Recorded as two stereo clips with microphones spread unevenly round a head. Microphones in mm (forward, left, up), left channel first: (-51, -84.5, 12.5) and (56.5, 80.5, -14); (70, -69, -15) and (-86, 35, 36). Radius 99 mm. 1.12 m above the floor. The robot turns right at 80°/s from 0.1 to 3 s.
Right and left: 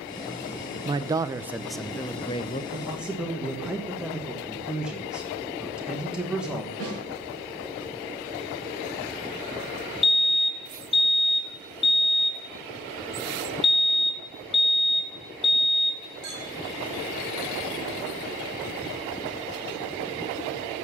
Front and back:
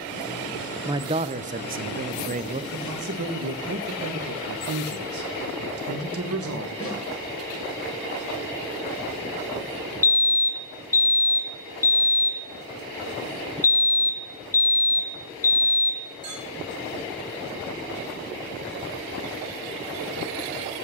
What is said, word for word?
My daughter said this in eighth grade. What the possibility of hypothetical functions? Tentative result.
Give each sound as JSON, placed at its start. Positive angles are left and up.
{"t": 0.8, "sound": "a man speaking", "azimuth_deg": 65, "distance_m": 0.6}
{"t": 2.7, "sound": "a man speaking", "azimuth_deg": 115, "distance_m": 1.3}
{"t": 6.8, "sound": "a snare drum", "azimuth_deg": 25, "distance_m": 5.5}
{"t": 10.0, "sound": "a fire alarm", "azimuth_deg": -70, "distance_m": 1.4}
{"t": 16.2, "sound": "a clink", "azimuth_deg": 80, "distance_m": 5.0}